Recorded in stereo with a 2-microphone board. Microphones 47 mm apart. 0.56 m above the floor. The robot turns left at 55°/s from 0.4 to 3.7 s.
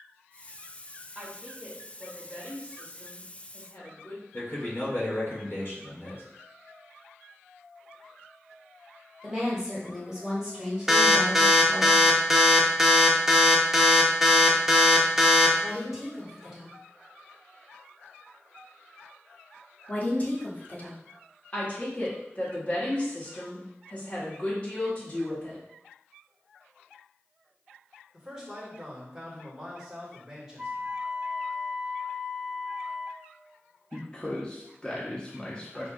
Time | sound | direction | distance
1.1 | a woman speaking | 160° right | 2 m
4.3 | a man speaking | 50° left (ahead or behind) | 1.7 m
9.2 | a woman speaking | 10° right (ahead or behind) | 1.5 m
10.9 | an alarm | 10° right (ahead or behind) | 0.7 m
15.6 | a woman speaking | 10° right (ahead or behind) | 1.5 m
19.9 | a woman speaking | 35° left (ahead or behind) | 0.9 m
21.5 | a woman speaking | 25° left (ahead or behind) | 1.7 m
28.1 | a man speaking | 15° right (ahead or behind) | 1.4 m
30.6 | a flute | 35° right (ahead or behind) | 1.3 m
33.9 | a man speaking | 15° left (ahead or behind) | 0.7 m